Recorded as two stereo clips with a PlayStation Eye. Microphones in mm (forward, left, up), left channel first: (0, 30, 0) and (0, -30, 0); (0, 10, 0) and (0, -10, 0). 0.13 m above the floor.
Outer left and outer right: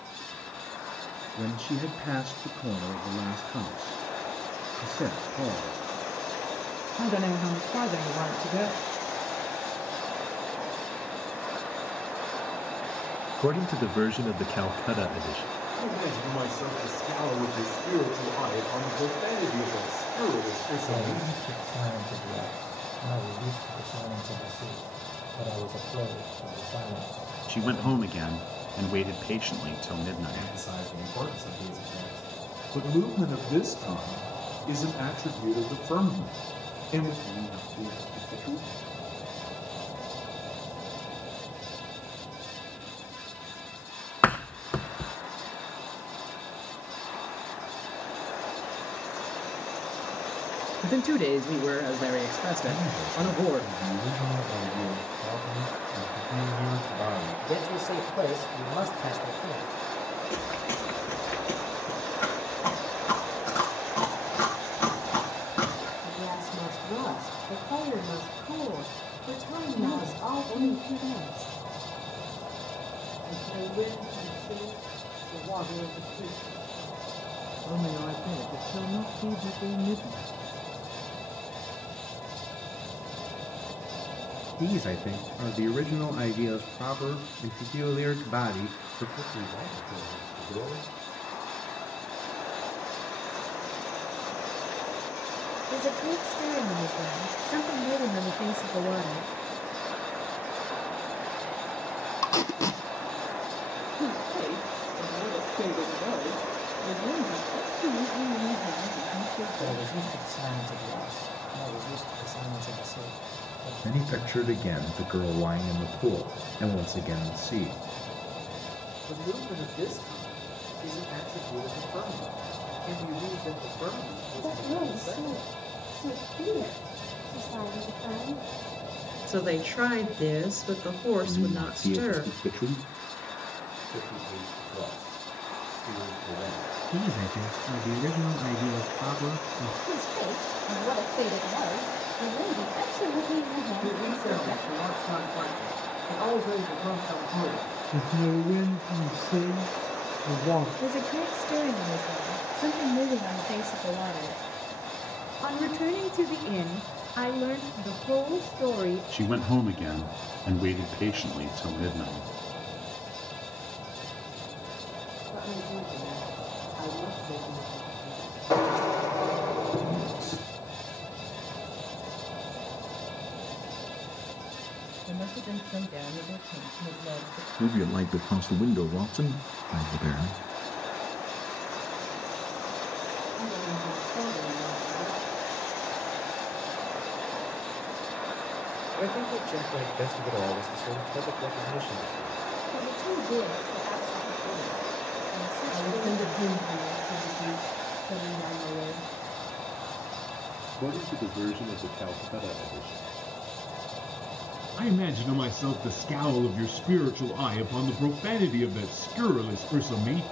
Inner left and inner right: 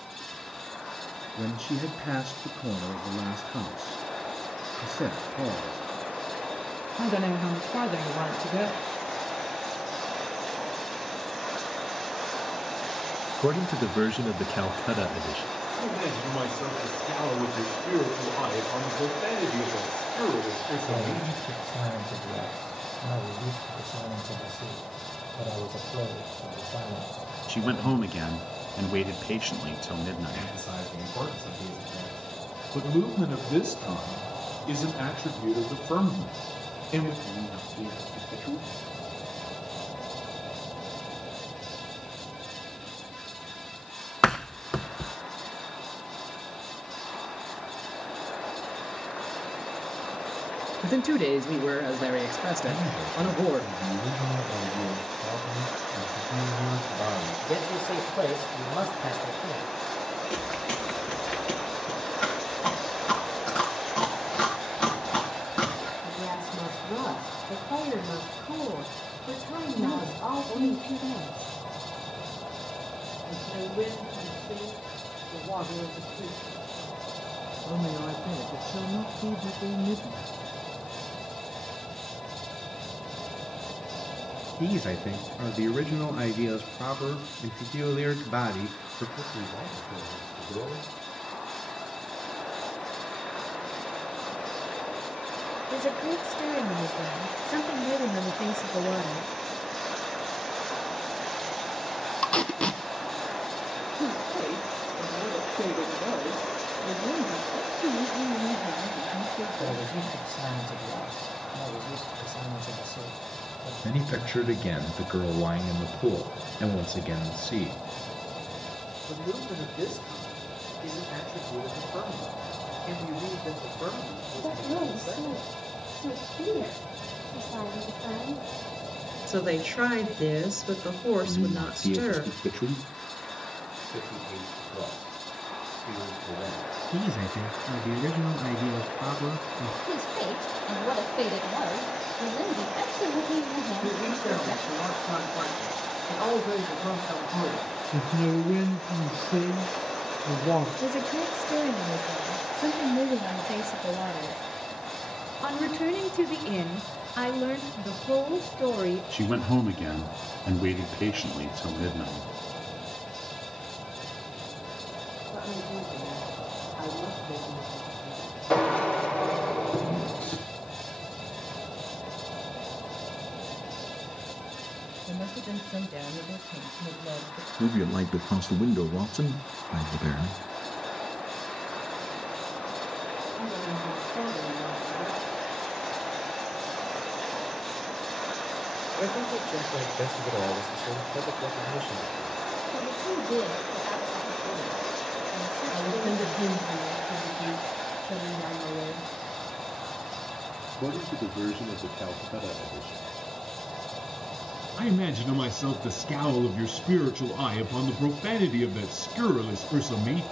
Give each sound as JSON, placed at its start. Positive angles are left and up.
{"t": 1.4, "sound": "a man speaking", "side_deg": -10, "distance_m": 1.3}
{"t": 7.0, "sound": "a woman speaking", "side_deg": 30, "distance_m": 3.0}
{"t": 13.4, "sound": "a man speaking", "side_deg": 15, "distance_m": 1.1}
{"t": 15.8, "sound": "a man speaking", "side_deg": 55, "distance_m": 9.5}
{"t": 20.9, "sound": "a man speaking", "side_deg": 30, "distance_m": 4.0}
{"t": 27.5, "sound": "a man speaking", "side_deg": 15, "distance_m": 1.1}
{"t": 30.3, "sound": "a man speaking", "side_deg": 65, "distance_m": 9.0}
{"t": 32.7, "sound": "a man speaking", "side_deg": 50, "distance_m": 4.5}
{"t": 37.2, "sound": "a man speaking", "side_deg": 80, "distance_m": 10.0}
{"t": 44.2, "sound": "a door slam", "side_deg": 30, "distance_m": 0.9}
{"t": 50.8, "sound": "a man speaking", "side_deg": 15, "distance_m": 1.5}
{"t": 52.7, "sound": "a man speaking", "side_deg": -15, "distance_m": 3.5}
{"t": 57.4, "sound": "a man speaking", "side_deg": 65, "distance_m": 6.0}
{"t": 60.3, "sound": "chewing", "side_deg": 40, "distance_m": 5.5}
{"t": 66.0, "sound": "a woman speaking", "side_deg": 80, "distance_m": 6.0}
{"t": 69.8, "sound": "a woman speaking", "side_deg": 70, "distance_m": 4.0}
{"t": 73.3, "sound": "a man speaking", "side_deg": 85, "distance_m": 8.0}
{"t": 77.7, "sound": "a woman speaking", "side_deg": 20, "distance_m": 1.7}
{"t": 84.6, "sound": "a man speaking", "side_deg": 40, "distance_m": 2.0}
{"t": 89.2, "sound": "a man speaking", "side_deg": 65, "distance_m": 5.0}
{"t": 95.7, "sound": "a woman speaking", "side_deg": 30, "distance_m": 1.7}
{"t": 102.2, "sound": "tape being pulled", "side_deg": 60, "distance_m": 1.2}
{"t": 104.0, "sound": "a woman speaking", "side_deg": 10, "distance_m": 4.0}
{"t": 109.6, "sound": "a man speaking", "side_deg": 60, "distance_m": 3.5}
{"t": 113.8, "sound": "a man speaking", "side_deg": 45, "distance_m": 2.0}
{"t": 119.1, "sound": "a man speaking", "side_deg": 40, "distance_m": 6.0}
{"t": 124.3, "sound": "a woman speaking", "side_deg": 60, "distance_m": 6.0}
{"t": 129.3, "sound": "a woman speaking", "side_deg": -15, "distance_m": 2.0}
{"t": 131.2, "sound": "a man speaking", "side_deg": 30, "distance_m": 3.5}
{"t": 133.9, "sound": "a man speaking", "side_deg": 65, "distance_m": 8.5}
{"t": 136.9, "sound": "a man speaking", "side_deg": -30, "distance_m": 1.7}
{"t": 139.9, "sound": "a woman speaking", "side_deg": 45, "distance_m": 5.5}
{"t": 143.8, "sound": "a man speaking", "side_deg": 80, "distance_m": 9.5}
{"t": 147.9, "sound": "a man speaking", "side_deg": 60, "distance_m": 3.0}
{"t": 150.8, "sound": "a woman speaking", "side_deg": 10, "distance_m": 2.5}
{"t": 155.4, "sound": "a woman speaking", "side_deg": 45, "distance_m": 2.0}
{"t": 159.1, "sound": "a man speaking", "side_deg": 0, "distance_m": 1.7}
{"t": 165.3, "sound": "a woman speaking", "side_deg": 55, "distance_m": 9.0}
{"t": 168.5, "sound": "a drill", "side_deg": 70, "distance_m": 6.0}
{"t": 175.1, "sound": "a woman speaking", "side_deg": -20, "distance_m": 2.5}
{"t": 177.6, "sound": "a man speaking", "side_deg": 20, "distance_m": 1.2}
{"t": 183.4, "sound": "a woman speaking", "side_deg": 85, "distance_m": 9.0}
{"t": 188.9, "sound": "a man speaking", "side_deg": -10, "distance_m": 3.0}
{"t": 192.7, "sound": "a woman speaking", "side_deg": 70, "distance_m": 5.0}
{"t": 195.7, "sound": "a woman speaking", "side_deg": 55, "distance_m": 7.5}
{"t": 200.8, "sound": "a man speaking", "side_deg": -5, "distance_m": 2.0}
{"t": 204.8, "sound": "a man speaking", "side_deg": -30, "distance_m": 1.7}